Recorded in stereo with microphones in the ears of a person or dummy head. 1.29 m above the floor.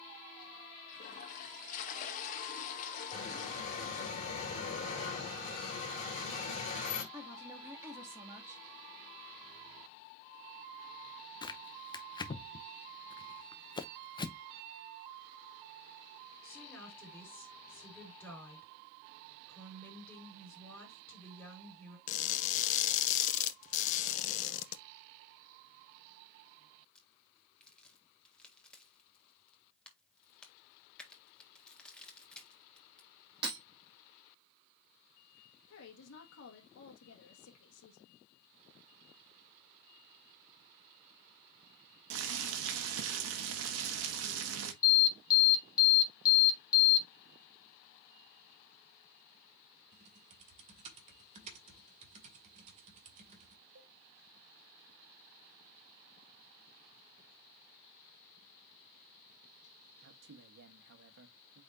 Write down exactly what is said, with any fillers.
I want to know her ever so much. Soon after this, Sigurd died, commending his wife to the young hero. Harry does not call it altogether a sickly season. two A M, however,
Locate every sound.
0.9 s a toilet flushing: 50° left (ahead or behind), 1.1 m
3.1 s a squeak: 40° left (ahead or behind), 3.5 m
7.1 s a woman speaking: 15° right (ahead or behind), 2.5 m
11.4 s tearing paper: 25° left (ahead or behind), 0.6 m
16.4 s a woman speaking: 10° left (ahead or behind), 5 m
22.1 s crushing: 40° left (ahead or behind), 1.0 m
26.9 s a crack: 5° left (ahead or behind), 1.8 m
33.4 s breaking glass: 25° right (ahead or behind), 3.5 m
35.7 s a woman speaking: 70° left (ahead or behind), 1.8 m
42.1 s boiling: 80° right, 1.3 m
44.8 s an alarm: 20° left (ahead or behind), 3 m
49.9 s typing on a keyboard: 35° right (ahead or behind), 2.5 m
53.8 s a cowbell: 65° right (ahead or behind), 1.3 m
60.0 s a man speaking: 65° right (ahead or behind), 1.4 m